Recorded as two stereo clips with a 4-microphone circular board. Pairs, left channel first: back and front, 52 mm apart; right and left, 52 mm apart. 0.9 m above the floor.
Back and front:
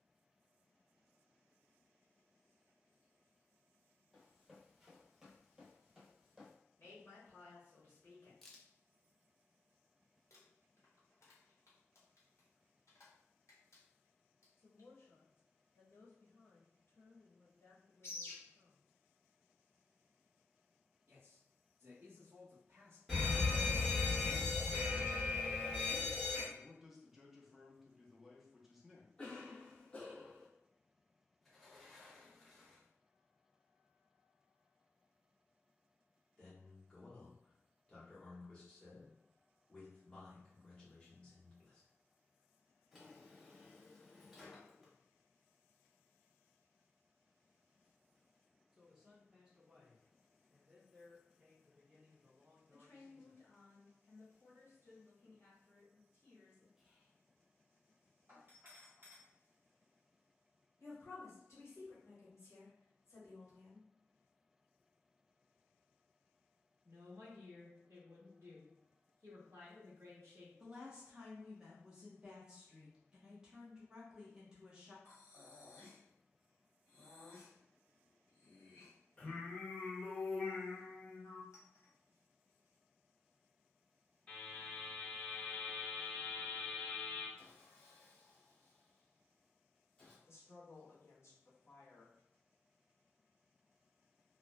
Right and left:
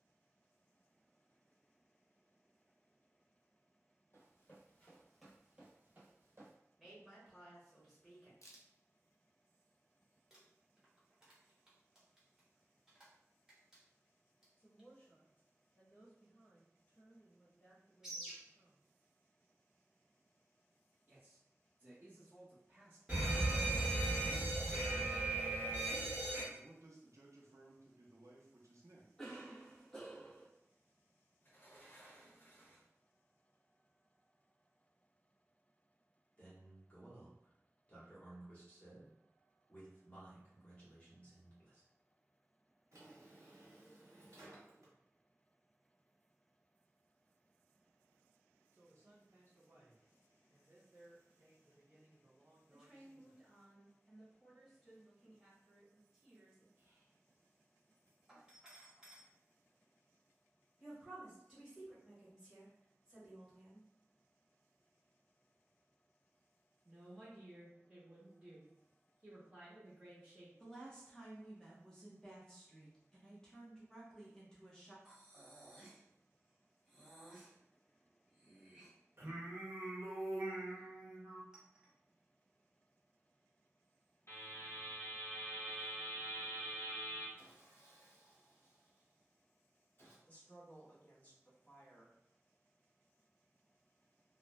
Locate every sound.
4.1 s running footsteps: 85° right, 1.2 m; by 6.5 s 80° left, 1.3 m
6.8 s a woman speaking: 175° left, 1.3 m
8.4 s a crack: 100° right, 0.5 m
10.3 s crumpling: 170° left, 1.0 m
14.6 s a woman speaking: 150° right, 1.0 m
18.0 s a bird: 170° left, 1.4 m
21.1 s a man speaking: 35° left, 0.5 m
23.1 s a fire alarm: 100° left, 1.4 m
26.5 s a man speaking: 85° left, 0.6 m
29.2 s a cough: 155° right, 0.8 m
31.4 s a sliding door: 100° right, 0.6 m
36.4 s a man speaking: 125° right, 1.1 m
42.9 s a drawer: 85° left, 1.1 m
48.7 s a man speaking: 70° left, 1.3 m
52.7 s a woman speaking: 170° left, 1.4 m
56.8 s whispering: 80° left, 0.6 m
58.3 s a doorbell: 15° left, 1.1 m
60.8 s a woman speaking: straight behind, 1.1 m
66.8 s a woman speaking: 20° left, 0.7 m
70.6 s a woman speaking: 45° right, 0.7 m
75.0 s breathing: 175° left, 1.1 m
79.2 s singing: 120° left, 0.8 m
81.5 s a clink: 165° left, 0.7 m
84.3 s a buzzer: 115° right, 1.3 m
87.4 s sawing: 125° right, 1.2 m
90.3 s a woman speaking: 150° right, 0.8 m